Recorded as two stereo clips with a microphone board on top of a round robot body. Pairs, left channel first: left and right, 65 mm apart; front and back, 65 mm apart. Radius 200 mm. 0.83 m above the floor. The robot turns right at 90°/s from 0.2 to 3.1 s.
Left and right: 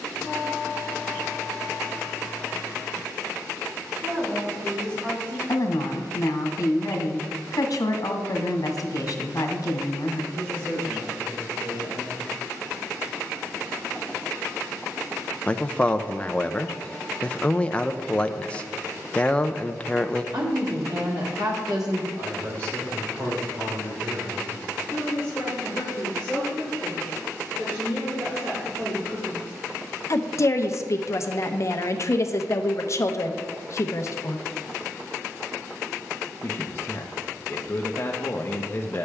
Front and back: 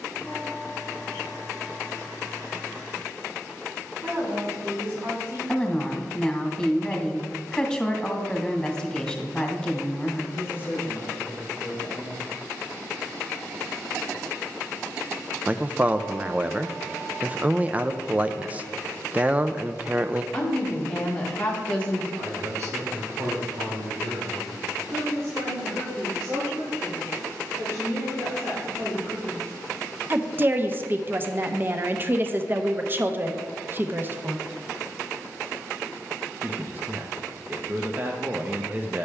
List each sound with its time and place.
4.0 s a woman speaking: 130° right, 4 m
5.5 s a woman speaking: 80° left, 1.6 m
10.3 s a man speaking: 45° right, 3.5 m
15.5 s a man speaking: 140° left, 0.6 m
20.3 s a woman speaking: 70° right, 2.5 m
22.2 s a man speaking: 135° right, 3 m
24.9 s a woman speaking: 125° right, 3.5 m
30.1 s a woman speaking: 125° left, 0.8 m
36.4 s a man speaking: 135° left, 1.0 m